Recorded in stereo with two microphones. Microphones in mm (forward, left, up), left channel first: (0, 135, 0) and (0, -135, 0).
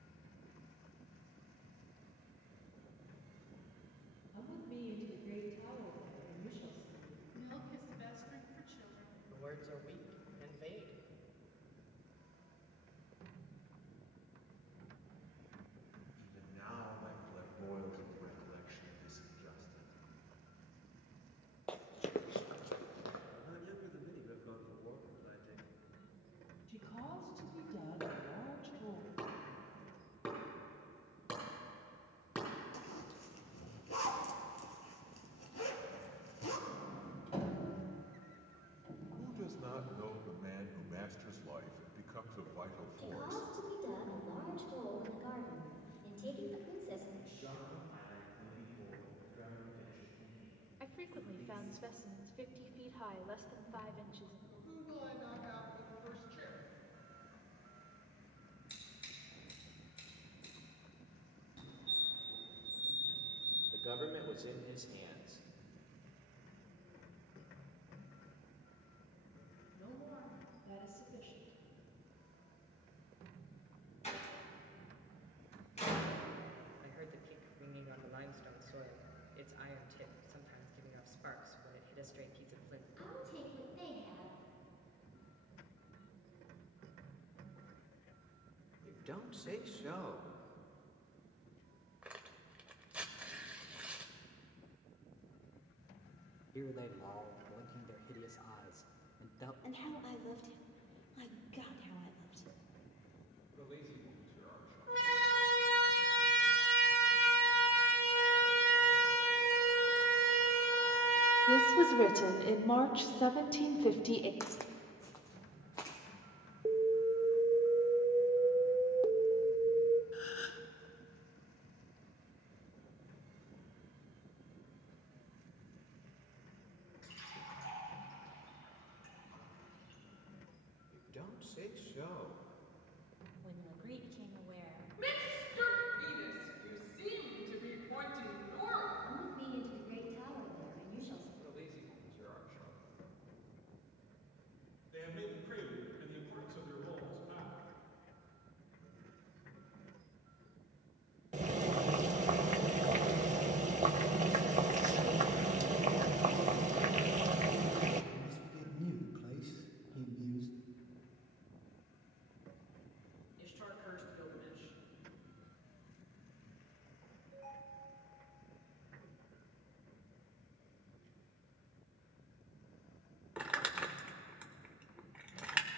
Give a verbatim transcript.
Come with me into the great tower there, and you shall see. Milk is the best drink for children. The words are weak and vague. Even now my blood boils with the recollection of this injustice. Not yet with the many who have gone for water, lighting. She caused to be dug a large hole. Who does not know the man who masters life and becomes a vital force? She caused to be dug a large hole in the garden, and taking the princess, and struck the pilot when before the throne finished thinking. I frequently found specimens fifty feet high, less than five inches in length. Who will I knock out for the first chip? The government was in his hands. No more. That is sufficient. I heard the pick ringing on the limestone soil, its iron tip sometimes giving off sparks when it hit a stray piece of flint. I'll take what they have. You don't say so. Here they lolled, blinking their hideous eyes, and felt... And how I loved him. My God, how I loved him. The lazy will lose her art shop. This was written in March seventeen fifty-eight. You don't say so. When Legree became aware... Mister Penis, you seem to be pointing north. Come with me into the great tower there, and you shall see. The lazy will lose their art shop. They have made the prelude and the importance of their roles apparent. Must be a new place, he mused. Ishtar cursed Gilgamesh.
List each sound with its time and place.
4.3 s a woman speaking: 35° left (ahead or behind), 2.5 m
7.3 s a woman speaking: 40° left (ahead or behind), 2.5 m
9.3 s a man speaking: centre (ahead or behind), 2 m
16.2 s a man speaking: 70° left (ahead or behind), 3.5 m
21.7 s running footsteps: 5° left (ahead or behind), 0.8 m; by 23.2 s 75° left (ahead or behind), 1.3 m
23.4 s a man speaking: 55° left (ahead or behind), 2 m
26.7 s a woman speaking: 25° left (ahead or behind), 2.5 m
28.0 s chopping: 10° left (ahead or behind), 5 m
32.7 s a zipper: 65° left (ahead or behind), 1.5 m
36.7 s a sliding door: 25° left (ahead or behind), 2 m
39.2 s a man speaking: 15° right (ahead or behind), 1.3 m
43.0 s a woman speaking: 20° left (ahead or behind), 5.5 m
47.2 s a man speaking: 40° left (ahead or behind), 4 m
50.8 s a woman speaking: 5° right (ahead or behind), 1.1 m
54.5 s a woman speaking: 60° left (ahead or behind), 5.5 m
58.7 s scissors: 20° left (ahead or behind), 6 m
61.6 s a fire alarm: 20° left (ahead or behind), 5 m
63.7 s a man speaking: 15° right (ahead or behind), 1.1 m
69.8 s a woman speaking: 70° left (ahead or behind), 4.5 m
74.0 s a door slam: 25° left (ahead or behind), 2.5 m
76.8 s a man speaking: 45° right (ahead or behind), 1.2 m
83.0 s a woman speaking: 10° left (ahead or behind), 6 m
88.8 s a man speaking: 5° right (ahead or behind), 1.1 m
92.0 s tearing paper: 5° right (ahead or behind), 0.8 m
96.5 s a man speaking: 15° left (ahead or behind), 0.8 m
99.6 s a woman speaking: 25° left (ahead or behind), 1.1 m
103.5 s a man speaking: 20° left (ahead or behind), 5.5 m
104.9 s a siren: 55° left (ahead or behind), 3 m; by 112.4 s 65° left (ahead or behind), 10.5 m
111.5 s a woman speaking: 20° left (ahead or behind), 0.7 m
114.4 s footsteps: 10° left (ahead or behind), 0.8 m
116.7 s an alarm: 20° right (ahead or behind), 0.5 m
120.1 s a gasp: 55° left (ahead or behind), 0.5 m
127.0 s a splash: 70° left (ahead or behind), 4.5 m
130.9 s a man speaking: 30° left (ahead or behind), 1.3 m
133.4 s a woman speaking: 20° right (ahead or behind), 1.9 m
135.0 s a shout: 50° left (ahead or behind), 2 m
139.0 s a woman speaking: 10° left (ahead or behind), 5 m
141.4 s a man speaking: centre (ahead or behind), 1.9 m
144.9 s a man speaking: 65° left (ahead or behind), 4 m
151.3 s boiling: 25° right (ahead or behind), 0.6 m
158.1 s a man speaking: 15° left (ahead or behind), 1.6 m
163.4 s a man speaking: 70° left (ahead or behind), 3.5 m
167.3 s a ringtone: 80° left, 2.5 m
173.4 s crumpling: 5° right (ahead or behind), 0.8 m